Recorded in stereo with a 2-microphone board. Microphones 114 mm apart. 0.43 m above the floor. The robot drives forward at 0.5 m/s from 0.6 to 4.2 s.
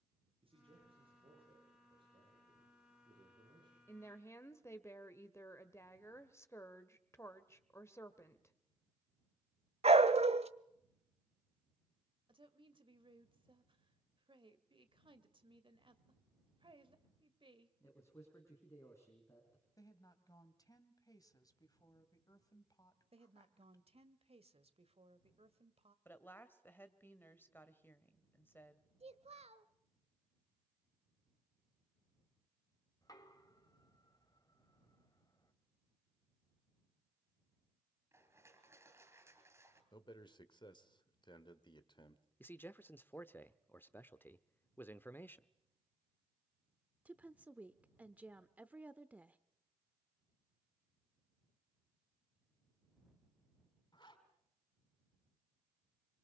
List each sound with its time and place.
0.4 s a man speaking: 50° right (ahead or behind), 9.5 m; by 3.8 s 45° right (ahead or behind), 10.5 m
3.9 s a woman speaking: 20° left (ahead or behind), 1.6 m; by 8.6 s 25° left (ahead or behind), 1.4 m
9.8 s a dog barking: 65° right (ahead or behind), 0.9 m
12.3 s a woman speaking: 50° right (ahead or behind), 1.9 m
17.8 s a man speaking: 25° left (ahead or behind), 5 m
19.8 s a woman speaking: 30° left (ahead or behind), 2.5 m
23.1 s a woman speaking: 60° right (ahead or behind), 1.5 m
26.1 s a woman speaking: 20° left (ahead or behind), 1.8 m
29.0 s a child speaking: 65° right (ahead or behind), 1.0 m
33.0 s knocking: 35° left (ahead or behind), 1.8 m
38.1 s crushing: 25° right (ahead or behind), 3.5 m
39.9 s a man speaking: 45° left (ahead or behind), 1.8 m
42.4 s a man speaking: 20° left (ahead or behind), 0.8 m
47.0 s a woman speaking: 15° right (ahead or behind), 0.8 m
53.9 s a zipper: 40° left (ahead or behind), 5 m